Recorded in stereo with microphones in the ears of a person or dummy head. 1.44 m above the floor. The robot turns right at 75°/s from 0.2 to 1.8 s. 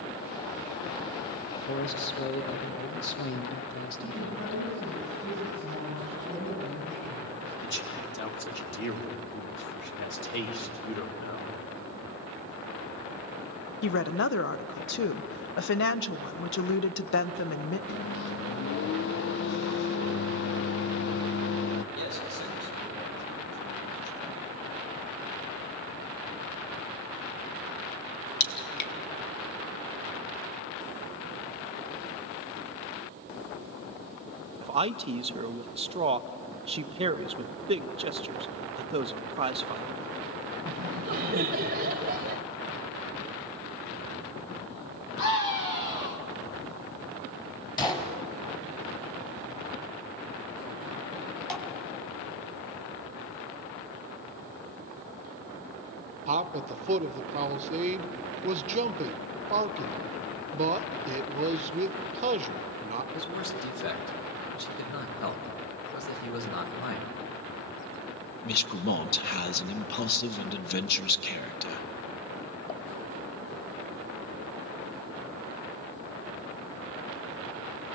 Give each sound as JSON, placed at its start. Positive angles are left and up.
{"t": 1.6, "sound": "a man speaking", "side_deg": 50, "distance_m": 1.2}
{"t": 4.0, "sound": "a woman speaking", "side_deg": 55, "distance_m": 9.5}
{"t": 7.6, "sound": "a man speaking", "side_deg": 60, "distance_m": 2.0}
{"t": 13.8, "sound": "a woman speaking", "side_deg": 65, "distance_m": 0.6}
{"t": 17.9, "sound": "a microwave", "side_deg": 65, "distance_m": 0.6}
{"t": 21.9, "sound": "a man speaking", "side_deg": 90, "distance_m": 6.5}
{"t": 28.4, "sound": "a crack", "side_deg": 60, "distance_m": 1.5}
{"t": 34.6, "sound": "a man speaking", "side_deg": -30, "distance_m": 0.6}
{"t": 40.6, "sound": "laughter", "side_deg": -45, "distance_m": 0.8}
{"t": 45.2, "sound": "a scream", "side_deg": 65, "distance_m": 3.5}
{"t": 47.8, "sound": "a gunshot", "side_deg": 20, "distance_m": 3.0}
{"t": 51.5, "sound": "dripping", "side_deg": 0, "distance_m": 1.6}
{"t": 56.3, "sound": "a man speaking", "side_deg": -40, "distance_m": 0.7}
{"t": 63.1, "sound": "a man speaking", "side_deg": 70, "distance_m": 2.5}
{"t": 68.4, "sound": "a man speaking", "side_deg": 50, "distance_m": 1.0}
{"t": 72.7, "sound": "a pop", "side_deg": 40, "distance_m": 0.7}